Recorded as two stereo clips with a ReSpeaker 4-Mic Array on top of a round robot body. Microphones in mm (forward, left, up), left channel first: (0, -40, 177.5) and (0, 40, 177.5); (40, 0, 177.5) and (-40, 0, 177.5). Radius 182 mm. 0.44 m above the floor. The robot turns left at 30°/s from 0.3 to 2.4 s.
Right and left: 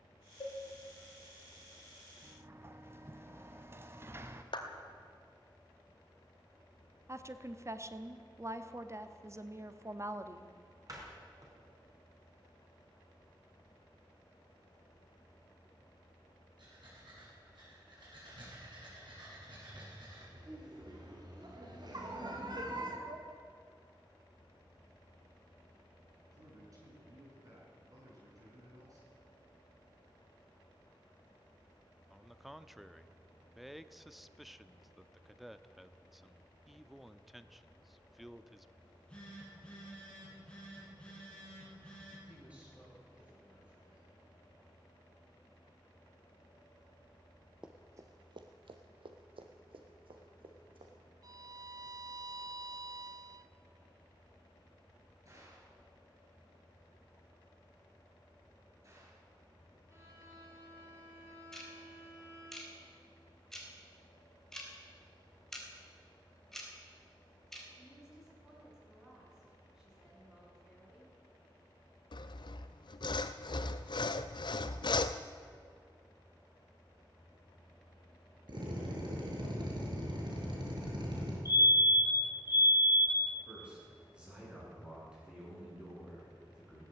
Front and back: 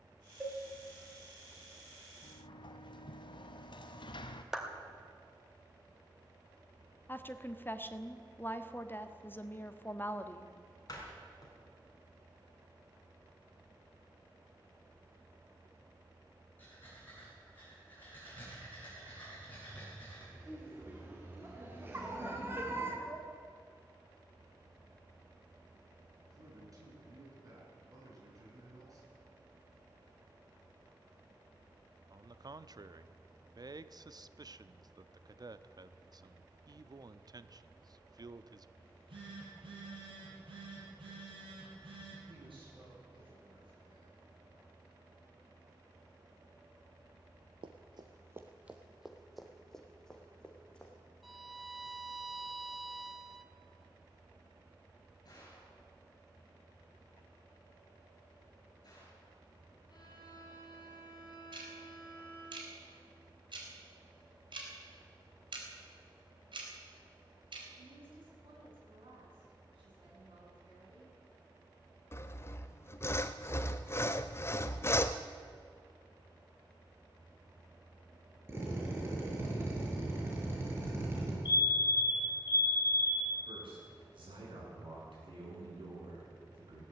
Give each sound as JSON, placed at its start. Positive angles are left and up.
{"t": 0.4, "sound": "a cowbell", "azimuth_deg": -105, "distance_m": 3.5}
{"t": 2.2, "sound": "a sliding door", "azimuth_deg": 35, "distance_m": 0.9}
{"t": 4.5, "sound": "a clap", "azimuth_deg": -95, "distance_m": 2.5}
{"t": 7.1, "sound": "a woman speaking", "azimuth_deg": 55, "distance_m": 1.4}
{"t": 10.9, "sound": "a door slam", "azimuth_deg": 45, "distance_m": 4.5}
{"t": 16.6, "sound": "breathing", "azimuth_deg": 65, "distance_m": 9.0}
{"t": 20.3, "sound": "laughter", "azimuth_deg": 115, "distance_m": 3.0}
{"t": 21.9, "sound": "a scream", "azimuth_deg": 120, "distance_m": 3.0}
{"t": 26.2, "sound": "a man speaking", "azimuth_deg": 135, "distance_m": 7.0}
{"t": 32.1, "sound": "a man speaking", "azimuth_deg": 180, "distance_m": 1.0}
{"t": 38.8, "sound": "a phone buzzing", "azimuth_deg": -170, "distance_m": 6.0}
{"t": 42.3, "sound": "a man speaking", "azimuth_deg": 165, "distance_m": 10.0}
{"t": 47.6, "sound": "running footsteps", "azimuth_deg": 170, "distance_m": 0.7}
{"t": 51.2, "sound": "a violin", "azimuth_deg": 90, "distance_m": 1.1}
{"t": 55.2, "sound": "a gunshot", "azimuth_deg": 40, "distance_m": 9.0}
{"t": 59.9, "sound": "a violin", "azimuth_deg": 40, "distance_m": 6.0}
{"t": 61.5, "sound": "ticking", "azimuth_deg": -175, "distance_m": 4.0}
{"t": 67.8, "sound": "a woman speaking", "azimuth_deg": 175, "distance_m": 7.5}
{"t": 72.1, "sound": "sawing", "azimuth_deg": -60, "distance_m": 0.5}
{"t": 78.5, "sound": "a drill", "azimuth_deg": 120, "distance_m": 5.5}
{"t": 81.5, "sound": "a fire alarm", "azimuth_deg": 35, "distance_m": 7.5}
{"t": 83.5, "sound": "a man speaking", "azimuth_deg": 170, "distance_m": 9.0}